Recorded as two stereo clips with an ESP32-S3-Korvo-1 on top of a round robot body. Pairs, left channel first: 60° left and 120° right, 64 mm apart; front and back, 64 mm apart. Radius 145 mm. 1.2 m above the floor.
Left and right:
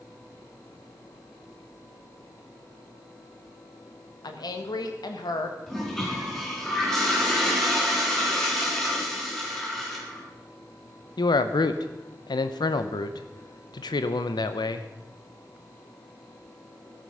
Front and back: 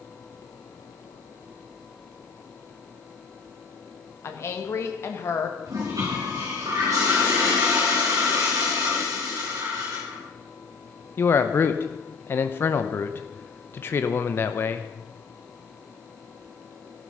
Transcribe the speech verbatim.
I'm angry and hurt. You are a brute, an infernal brute, to treat a woman that way.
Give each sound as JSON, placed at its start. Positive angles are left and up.
{"t": 4.2, "sound": "a woman speaking", "azimuth_deg": 50, "distance_m": 1.6}
{"t": 5.7, "sound": "a toilet flushing", "azimuth_deg": 145, "distance_m": 3.5}
{"t": 11.2, "sound": "a man speaking", "azimuth_deg": 55, "distance_m": 0.8}